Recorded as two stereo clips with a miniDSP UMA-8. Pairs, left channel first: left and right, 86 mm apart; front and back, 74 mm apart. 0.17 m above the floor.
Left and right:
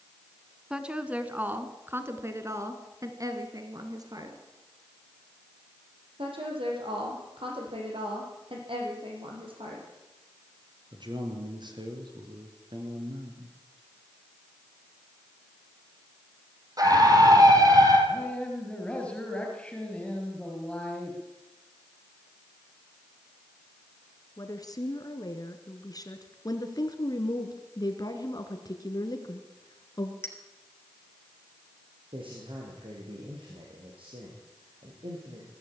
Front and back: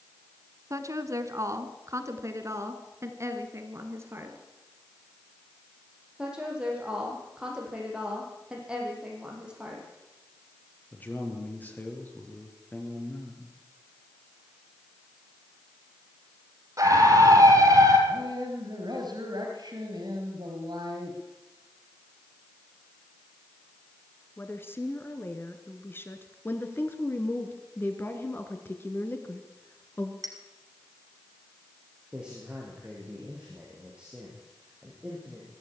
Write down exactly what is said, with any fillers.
Sancho observed all, contemplated all, and everything won his heart. Sancho observed all, contemplated all, and everything won his heart. The drum on these sails was a thing unknown. And the resurrection and the life. Whether sooner or later, it will be sure to... When the things were removed, they brought him a particular liquid. Oh. Space and time appear to be infinite in its sin, an infinite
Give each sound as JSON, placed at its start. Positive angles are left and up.
{"t": 0.7, "sound": "a woman speaking", "azimuth_deg": -170, "distance_m": 1.7}
{"t": 6.2, "sound": "a woman speaking", "azimuth_deg": -100, "distance_m": 6.5}
{"t": 10.9, "sound": "a man speaking", "azimuth_deg": -65, "distance_m": 4.0}
{"t": 16.8, "sound": "a scream", "azimuth_deg": -135, "distance_m": 4.5}
{"t": 18.1, "sound": "a man speaking", "azimuth_deg": 165, "distance_m": 4.0}
{"t": 24.4, "sound": "a woman speaking", "azimuth_deg": 55, "distance_m": 2.0}
{"t": 26.4, "sound": "a woman speaking", "azimuth_deg": 55, "distance_m": 2.5}
{"t": 30.2, "sound": "a clink", "azimuth_deg": 150, "distance_m": 3.0}
{"t": 32.1, "sound": "a man speaking", "azimuth_deg": -100, "distance_m": 5.0}